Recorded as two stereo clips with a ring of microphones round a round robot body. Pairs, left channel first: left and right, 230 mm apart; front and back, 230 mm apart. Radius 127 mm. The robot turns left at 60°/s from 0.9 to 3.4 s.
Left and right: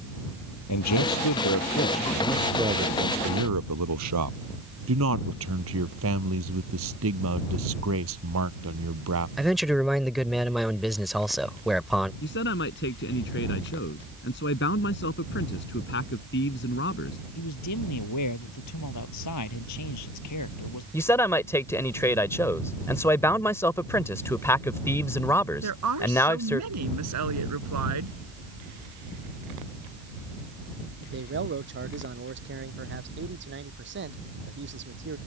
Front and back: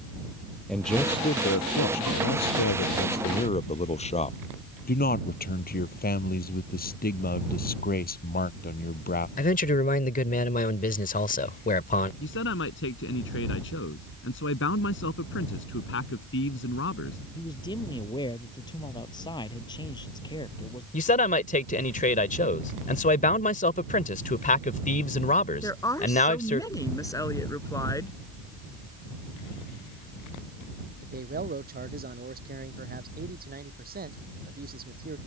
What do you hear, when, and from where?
0.7 s a man speaking: 90° left; by 4.4 s 60° right
4.9 s a man speaking: 50° right
9.4 s a man speaking: straight ahead
12.2 s a man speaking: 45° left
17.4 s a man speaking: 75° left
20.9 s a man speaking: 20° left
25.6 s a woman speaking: 75° right
31.0 s a man speaking: 130° right